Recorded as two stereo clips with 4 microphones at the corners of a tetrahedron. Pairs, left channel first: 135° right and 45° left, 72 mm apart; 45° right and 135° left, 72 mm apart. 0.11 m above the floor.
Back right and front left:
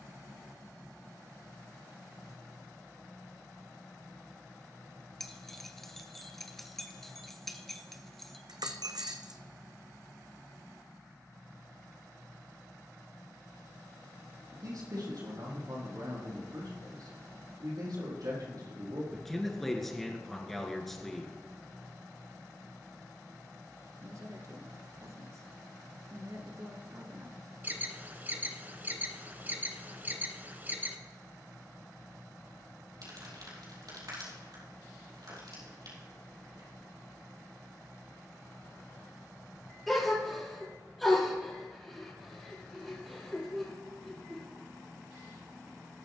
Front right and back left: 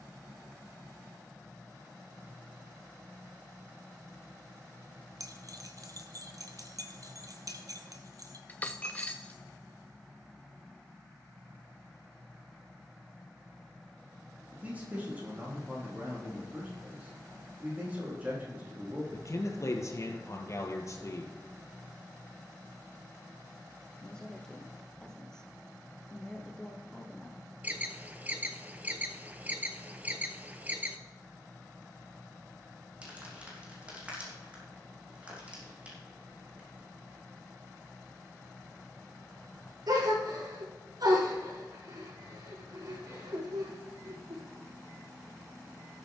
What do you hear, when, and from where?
5.2 s keys jangling: 140° left, 1.4 m
8.5 s a dropped coin: 25° left, 0.9 m
14.5 s a man speaking: 70° left, 4.5 m
19.1 s a man speaking: 50° right, 2 m
24.0 s a woman speaking: 30° left, 1.6 m
27.6 s an alarm: 90° left, 0.9 m
33.0 s crumpling: 65° left, 4 m
39.9 s a gasp: 135° left, 4.5 m